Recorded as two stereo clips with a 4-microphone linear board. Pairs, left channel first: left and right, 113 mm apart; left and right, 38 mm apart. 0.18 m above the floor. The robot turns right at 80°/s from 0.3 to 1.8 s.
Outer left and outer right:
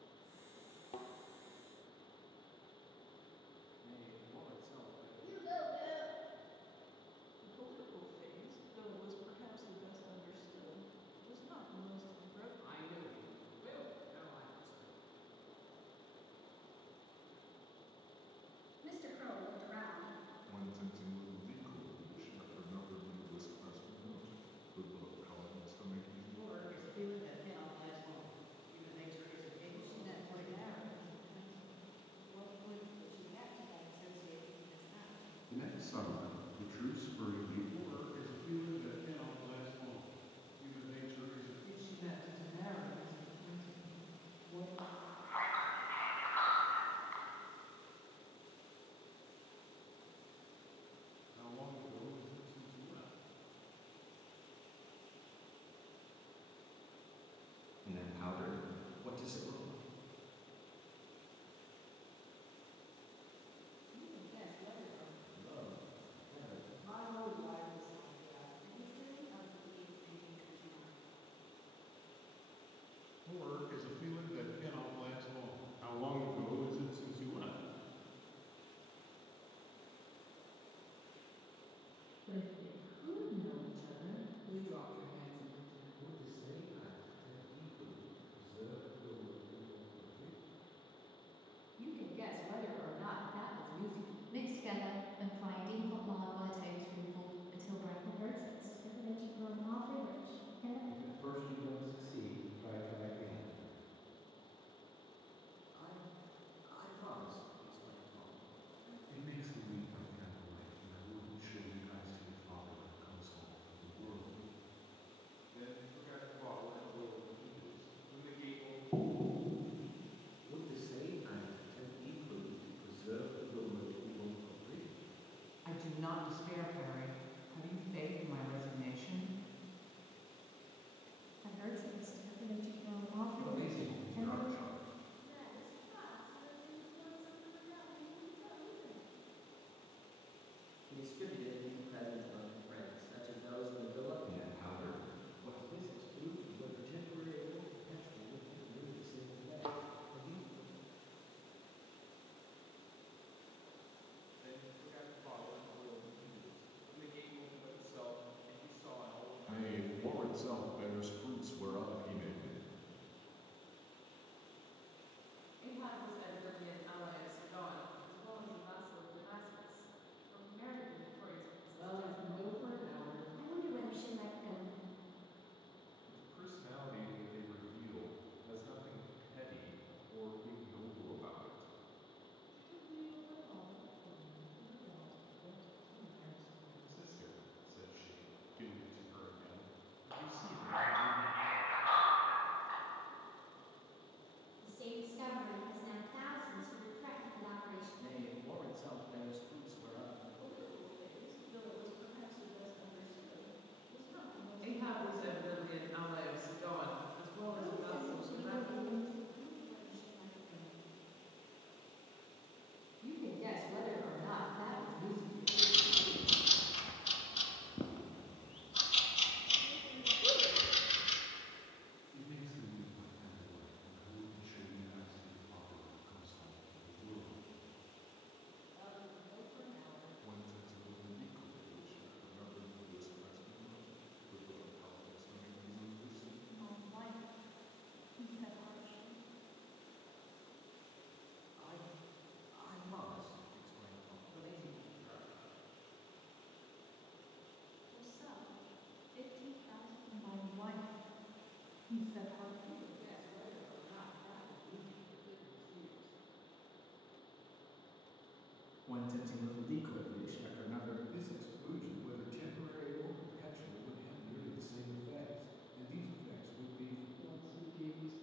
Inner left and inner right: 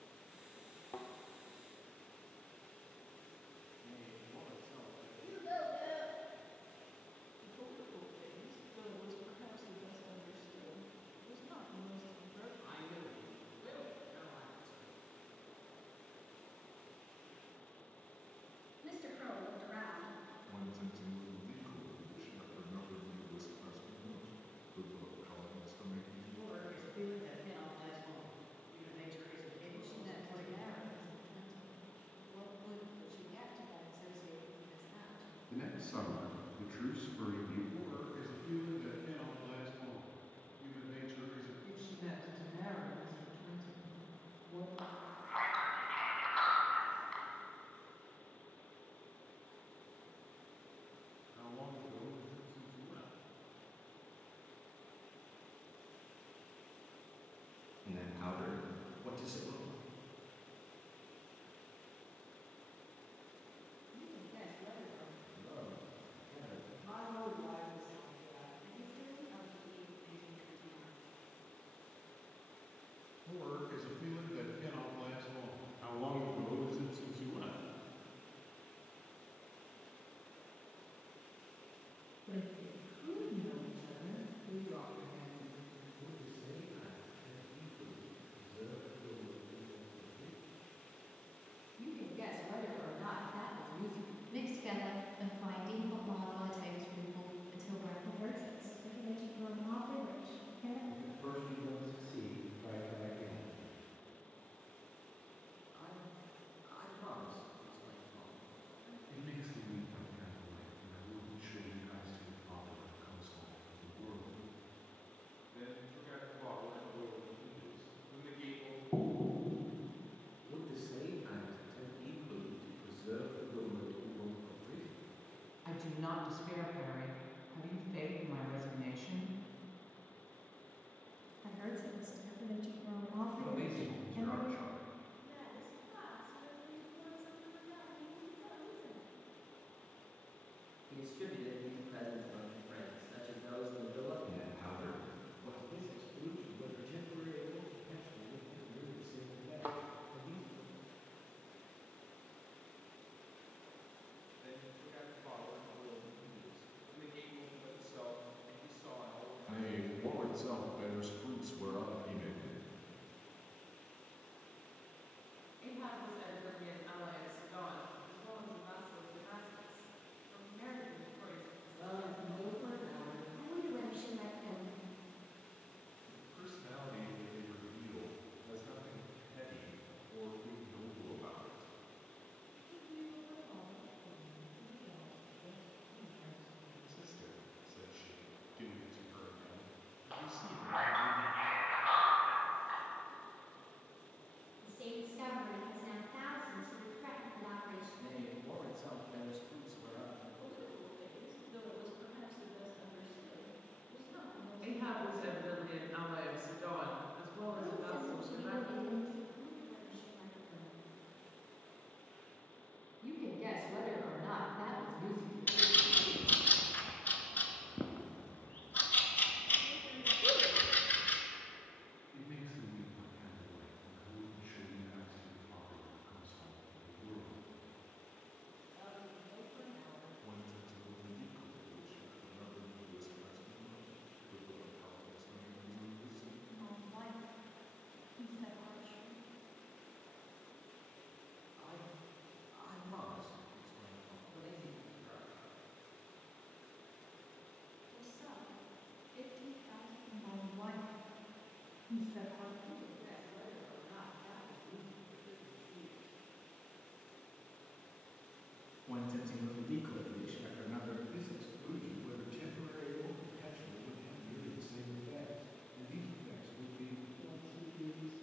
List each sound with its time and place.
0.9 s a thud: 85° left, 0.7 m; by 1.1 s 75° left (ahead or behind), 0.7 m
3.8 s a man speaking: 30° left (ahead or behind), 1.1 m
5.2 s a child speaking: 45° left (ahead or behind), 2.5 m
7.4 s a woman speaking: 5° right (ahead or behind), 1.3 m
12.6 s a man speaking: 10° left (ahead or behind), 1.2 m
18.8 s a woman speaking: 30° right (ahead or behind), 2.0 m
20.5 s a man speaking: 5° right (ahead or behind), 1.2 m
26.4 s a man speaking: 10° right (ahead or behind), 1.8 m
29.7 s a woman speaking: 15° left (ahead or behind), 1.3 m
35.5 s a man speaking: 25° left (ahead or behind), 1.3 m
37.7 s a man speaking: 15° left (ahead or behind), 1.6 m
41.6 s a woman speaking: 20° left (ahead or behind), 1.1 m
44.8 s a man speaking: 15° left (ahead or behind), 1.6 m
51.4 s a man speaking: 60° left (ahead or behind), 1.8 m
57.9 s a man speaking: 5° left (ahead or behind), 1.7 m
63.9 s a woman speaking: 55° right (ahead or behind), 2.0 m
65.2 s a man speaking: 25° right (ahead or behind), 1.4 m
66.8 s a woman speaking: 5° right (ahead or behind), 1.7 m
68.6 s a woman speaking: 20° left (ahead or behind), 1.4 m
73.3 s a man speaking: centre (ahead or behind), 1.0 m
75.8 s a man speaking: 10° right (ahead or behind), 1.0 m
82.3 s a woman speaking: 35° right (ahead or behind), 1.3 m
84.5 s a woman speaking: 50° right (ahead or behind), 2.5 m
86.0 s a man speaking: 40° right (ahead or behind), 1.9 m
91.8 s a woman speaking: 15° right (ahead or behind), 1.9 m
94.3 s a woman speaking: 15° right (ahead or behind), 1.6 m
98.0 s a woman speaking: 15° left (ahead or behind), 1.3 m
100.9 s a man speaking: 30° left (ahead or behind), 1.3 m
105.7 s a man speaking: 40° left (ahead or behind), 1.7 m
109.1 s a man speaking: 30° right (ahead or behind), 1.9 m
115.5 s a man speaking: 25° left (ahead or behind), 1.1 m
118.9 s knocking: centre (ahead or behind), 0.8 m
120.5 s a man speaking: 5° left (ahead or behind), 1.8 m
125.7 s a woman speaking: 5° right (ahead or behind), 1.7 m
131.4 s a woman speaking: 25° right (ahead or behind), 1.1 m
133.4 s a man speaking: 35° left (ahead or behind), 1.2 m
135.2 s a woman speaking: 10° left (ahead or behind), 2 m
140.9 s a man speaking: 35° right (ahead or behind), 1.6 m
144.2 s a man speaking: 10° left (ahead or behind), 1.5 m
145.7 s a man speaking: 40° right (ahead or behind), 1.6 m
149.6 s a thud: 65° right (ahead or behind), 0.7 m
154.4 s a man speaking: 20° right (ahead or behind), 1.0 m
159.5 s a man speaking: centre (ahead or behind), 1.1 m
165.6 s a woman speaking: 30° left (ahead or behind), 1.8 m
171.8 s a woman speaking: 40° right (ahead or behind), 2.0 m
173.4 s a woman speaking: 45° right (ahead or behind), 1.4 m
176.1 s a man speaking: 20° right (ahead or behind), 1.0 m
182.5 s a woman speaking: 35° right (ahead or behind), 2.0 m
186.9 s a man speaking: 20° right (ahead or behind), 1.1 m
190.1 s a man speaking: 20° right (ahead or behind), 1.9 m
194.6 s a woman speaking: 35° right (ahead or behind), 1.8 m
198.0 s a man speaking: 5° left (ahead or behind), 1.4 m
200.2 s a woman speaking: 25° right (ahead or behind), 1.9 m
204.6 s a woman speaking: 45° right (ahead or behind), 1.6 m
207.6 s a woman speaking: 5° right (ahead or behind), 1.2 m
209.3 s a woman speaking: 35° left (ahead or behind), 1.4 m
213.0 s a woman speaking: 35° right (ahead or behind), 1.7 m
215.5 s a bird: 65° left (ahead or behind), 0.5 m
222.1 s a man speaking: 45° left (ahead or behind), 2.5 m
228.7 s a woman speaking: 10° left (ahead or behind), 1.4 m
230.2 s a man speaking: centre (ahead or behind), 1.0 m
236.5 s a woman speaking: 20° left (ahead or behind), 1.1 m
241.6 s a man speaking: 5° right (ahead or behind), 1.0 m
244.3 s a man speaking: 25° right (ahead or behind), 1.7 m
247.9 s a woman speaking: 10° right (ahead or behind), 1.5 m
250.1 s a woman speaking: 15° right (ahead or behind), 1.1 m
252.6 s a woman speaking: 45° right (ahead or behind), 2 m
258.9 s a man speaking: 25° left (ahead or behind), 1.3 m
261.1 s a man speaking: 25° right (ahead or behind), 1.5 m
267.2 s a woman speaking: 15° left (ahead or behind), 2 m